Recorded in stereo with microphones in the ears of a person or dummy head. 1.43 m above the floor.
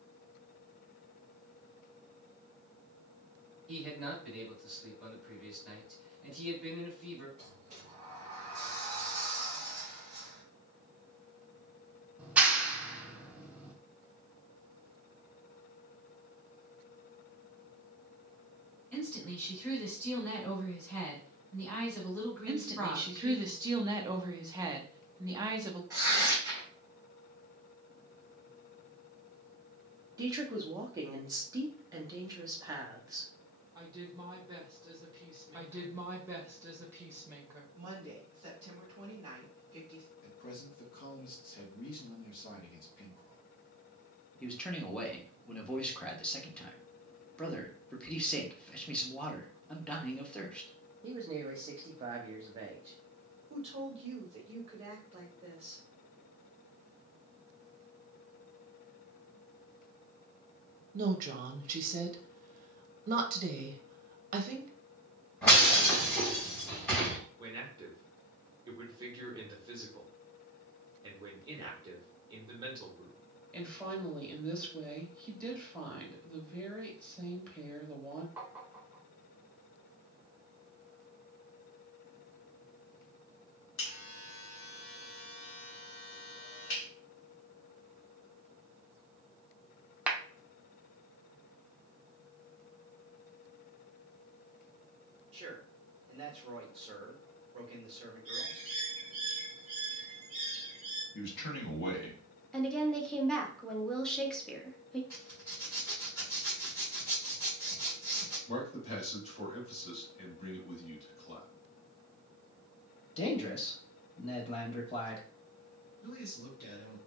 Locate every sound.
3.7 s a man speaking: centre (ahead or behind), 1.7 m
7.4 s a sliding door: 40° right (ahead or behind), 1.4 m
12.2 s a clap: 10° right (ahead or behind), 0.6 m
18.9 s a woman speaking: 10° left (ahead or behind), 1.8 m
22.5 s a woman speaking: 20° right (ahead or behind), 0.5 m
25.9 s tearing paper: 20° right (ahead or behind), 1.3 m
30.2 s a woman speaking: 15° right (ahead or behind), 0.7 m
33.8 s a woman speaking: 20° right (ahead or behind), 1.1 m
35.5 s a woman speaking: 15° right (ahead or behind), 0.8 m
37.8 s a woman speaking: 35° right (ahead or behind), 1.6 m
40.2 s a man speaking: 50° left (ahead or behind), 0.7 m
44.4 s a man speaking: 5° left (ahead or behind), 0.7 m
51.0 s a man speaking: 35° right (ahead or behind), 0.5 m
53.5 s a woman speaking: 35° right (ahead or behind), 1.4 m
60.9 s a woman speaking: 50° right (ahead or behind), 0.6 m
65.4 s breaking glass: 10° left (ahead or behind), 2.0 m
67.4 s a man speaking: 25° right (ahead or behind), 1.1 m
73.5 s a woman speaking: 5° left (ahead or behind), 1.2 m
78.4 s tapping: 5° right (ahead or behind), 0.6 m
83.8 s a buzzer: 70° left (ahead or behind), 1.0 m
90.1 s a clap: 10° right (ahead or behind), 0.5 m
95.3 s a man speaking: 30° right (ahead or behind), 1.1 m
98.2 s a bird: 45° right (ahead or behind), 1.4 m
101.1 s a man speaking: 80° left, 1.2 m
102.5 s a woman speaking: 5° left (ahead or behind), 0.8 m
105.1 s a zipper: 15° left (ahead or behind), 1.7 m
108.5 s a man speaking: 40° left (ahead or behind), 1.2 m
113.2 s a man speaking: 35° left (ahead or behind), 1.3 m
116.0 s a man speaking: 55° left (ahead or behind), 1.1 m